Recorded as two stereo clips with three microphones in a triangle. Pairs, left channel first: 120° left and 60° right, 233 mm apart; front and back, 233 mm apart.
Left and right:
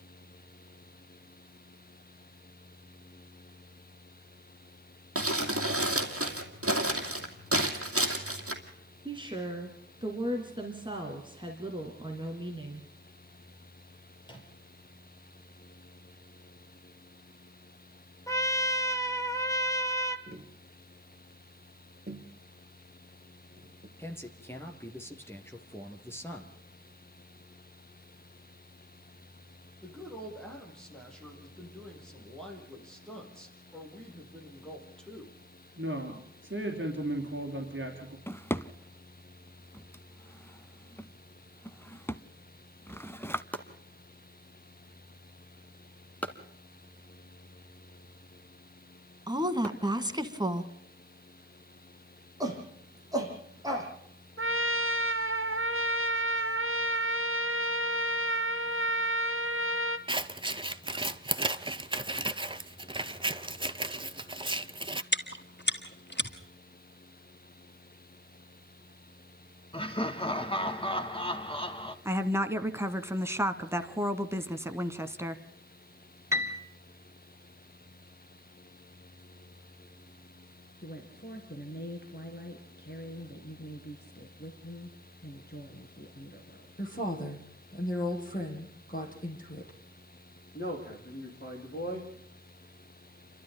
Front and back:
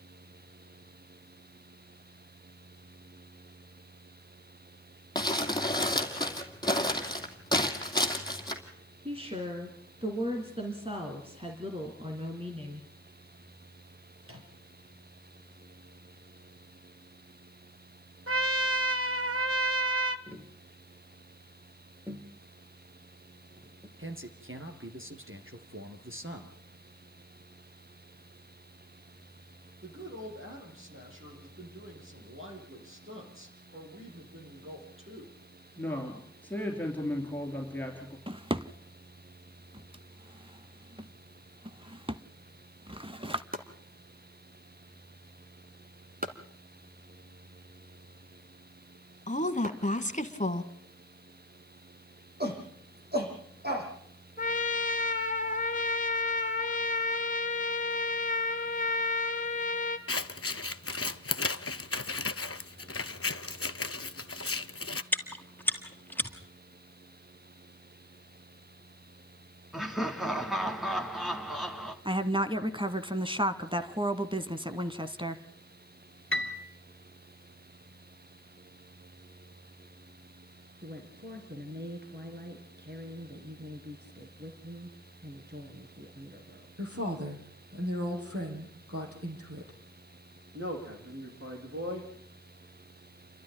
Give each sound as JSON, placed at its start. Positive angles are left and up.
{"t": 5.2, "sound": "crumpling", "azimuth_deg": -75, "distance_m": 2.5}
{"t": 9.1, "sound": "a woman speaking", "azimuth_deg": -120, "distance_m": 2.5}
{"t": 14.2, "sound": "a microwave", "azimuth_deg": -170, "distance_m": 4.0}
{"t": 18.3, "sound": "a trumpet", "azimuth_deg": -165, "distance_m": 0.9}
{"t": 20.3, "sound": "tapping", "azimuth_deg": -95, "distance_m": 1.8}
{"t": 24.0, "sound": "a man speaking", "azimuth_deg": -160, "distance_m": 3.0}
{"t": 29.8, "sound": "a woman speaking", "azimuth_deg": -155, "distance_m": 6.5}
{"t": 35.8, "sound": "a woman speaking", "azimuth_deg": -80, "distance_m": 3.0}
{"t": 38.3, "sound": "a drawer", "azimuth_deg": 180, "distance_m": 0.5}
{"t": 43.5, "sound": "chopping", "azimuth_deg": -160, "distance_m": 1.8}
{"t": 49.3, "sound": "a woman speaking", "azimuth_deg": -5, "distance_m": 1.6}
{"t": 52.4, "sound": "a shout", "azimuth_deg": -135, "distance_m": 7.0}
{"t": 54.4, "sound": "a trumpet", "azimuth_deg": -50, "distance_m": 1.7}
{"t": 60.1, "sound": "scissors", "azimuth_deg": 10, "distance_m": 0.7}
{"t": 65.1, "sound": "chewing", "azimuth_deg": 80, "distance_m": 2.0}
{"t": 69.7, "sound": "laughter", "azimuth_deg": 95, "distance_m": 1.4}
{"t": 72.0, "sound": "a woman speaking", "azimuth_deg": -130, "distance_m": 1.2}
{"t": 76.3, "sound": "a piano", "azimuth_deg": 15, "distance_m": 1.9}
{"t": 80.8, "sound": "a woman speaking", "azimuth_deg": 150, "distance_m": 3.0}
{"t": 86.8, "sound": "a woman speaking", "azimuth_deg": 170, "distance_m": 5.0}
{"t": 90.5, "sound": "a man speaking", "azimuth_deg": 165, "distance_m": 7.0}